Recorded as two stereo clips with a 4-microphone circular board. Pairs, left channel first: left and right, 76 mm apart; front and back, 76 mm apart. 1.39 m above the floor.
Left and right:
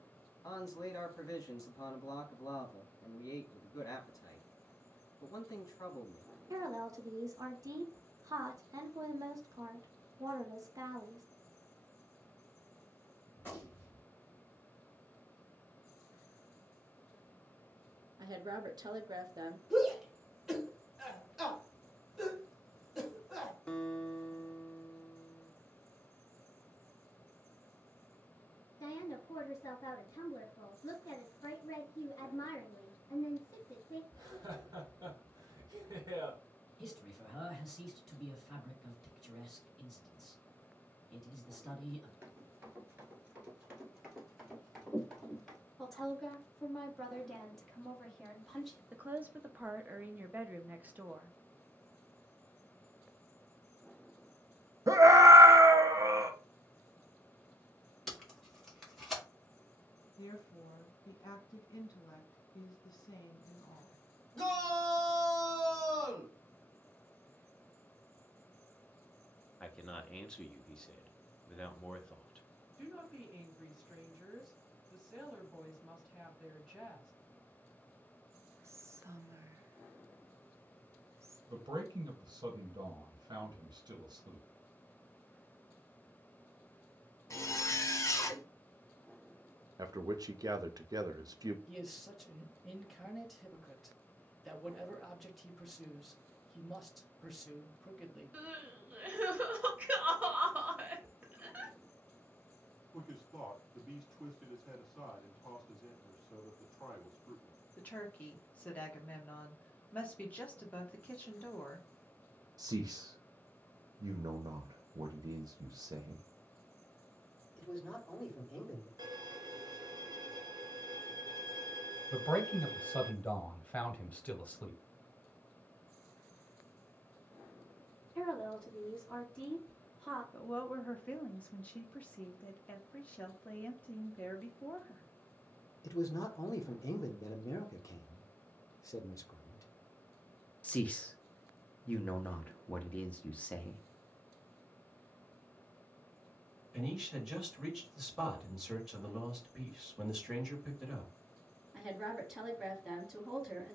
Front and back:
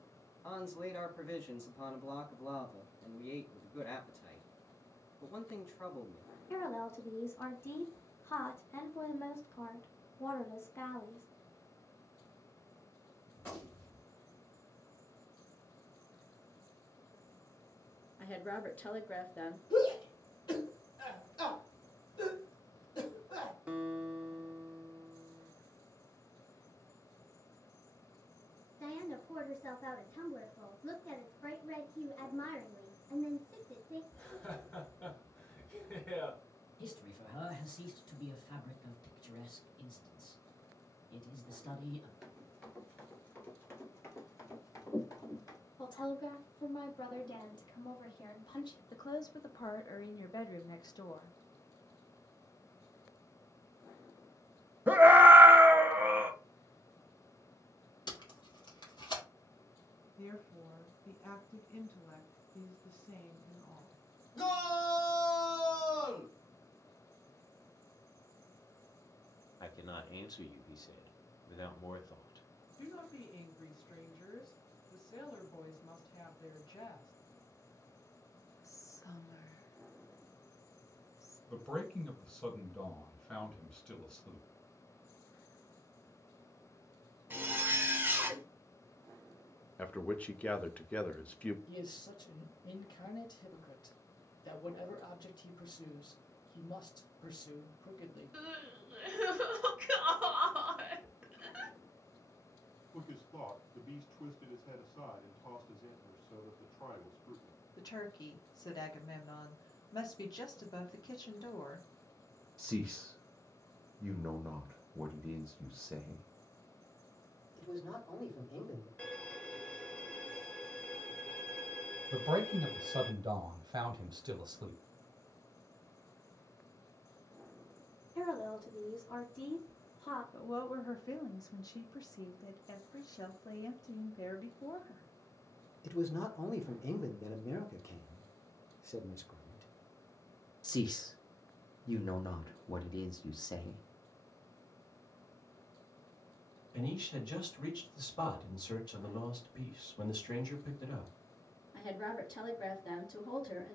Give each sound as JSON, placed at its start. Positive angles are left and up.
{"t": 0.4, "sound": "a man speaking", "azimuth_deg": 50, "distance_m": 1.4}
{"t": 6.5, "sound": "a woman speaking", "azimuth_deg": -55, "distance_m": 0.8}
{"t": 13.4, "sound": "a gunshot", "azimuth_deg": 45, "distance_m": 1.4}
{"t": 18.2, "sound": "a woman speaking", "azimuth_deg": -70, "distance_m": 0.7}
{"t": 19.7, "sound": "a shout", "azimuth_deg": -5, "distance_m": 1.5}
{"t": 23.7, "sound": "a guitar", "azimuth_deg": 135, "distance_m": 0.5}
{"t": 28.8, "sound": "a woman speaking", "azimuth_deg": 50, "distance_m": 1.5}
{"t": 34.1, "sound": "laughter", "azimuth_deg": -80, "distance_m": 1.1}
{"t": 36.8, "sound": "a man speaking", "azimuth_deg": 0, "distance_m": 2.0}
{"t": 42.2, "sound": "running footsteps", "azimuth_deg": -90, "distance_m": 1.5}
{"t": 45.8, "sound": "a woman speaking", "azimuth_deg": 5, "distance_m": 1.3}
{"t": 48.9, "sound": "a woman speaking", "azimuth_deg": -25, "distance_m": 0.6}
{"t": 54.9, "sound": "a scream", "azimuth_deg": -120, "distance_m": 0.6}
{"t": 58.1, "sound": "tape being pulled", "azimuth_deg": 0, "distance_m": 1.2}
{"t": 60.2, "sound": "a woman speaking", "azimuth_deg": 60, "distance_m": 1.3}
{"t": 64.3, "sound": "a shout", "azimuth_deg": 10, "distance_m": 2.0}
{"t": 69.6, "sound": "a man speaking", "azimuth_deg": 15, "distance_m": 0.7}
{"t": 72.8, "sound": "a woman speaking", "azimuth_deg": 5, "distance_m": 2.0}
{"t": 78.6, "sound": "whispering", "azimuth_deg": -40, "distance_m": 0.6}
{"t": 81.5, "sound": "a man speaking", "azimuth_deg": -80, "distance_m": 1.2}
{"t": 87.3, "sound": "a zipper", "azimuth_deg": 120, "distance_m": 0.5}
{"t": 89.8, "sound": "a man speaking", "azimuth_deg": -70, "distance_m": 0.5}
{"t": 91.7, "sound": "a man speaking", "azimuth_deg": 0, "distance_m": 0.9}
{"t": 98.3, "sound": "crying", "azimuth_deg": -130, "distance_m": 0.7}
{"t": 102.9, "sound": "a man speaking", "azimuth_deg": -5, "distance_m": 1.9}
{"t": 107.8, "sound": "a woman speaking", "azimuth_deg": 25, "distance_m": 1.0}
{"t": 112.6, "sound": "a man speaking", "azimuth_deg": -95, "distance_m": 0.5}
{"t": 117.6, "sound": "a man speaking", "azimuth_deg": 15, "distance_m": 1.8}
{"t": 119.0, "sound": "a violin", "azimuth_deg": -75, "distance_m": 0.7}
{"t": 122.1, "sound": "a man speaking", "azimuth_deg": 160, "distance_m": 0.7}
{"t": 128.2, "sound": "a woman speaking", "azimuth_deg": 15, "distance_m": 1.5}
{"t": 130.3, "sound": "a woman speaking", "azimuth_deg": 25, "distance_m": 0.8}
{"t": 135.8, "sound": "a man speaking", "azimuth_deg": 50, "distance_m": 0.7}
{"t": 140.6, "sound": "a man speaking", "azimuth_deg": 20, "distance_m": 0.7}
{"t": 146.7, "sound": "a man speaking", "azimuth_deg": 0, "distance_m": 1.6}
{"t": 151.7, "sound": "a woman speaking", "azimuth_deg": -5, "distance_m": 1.9}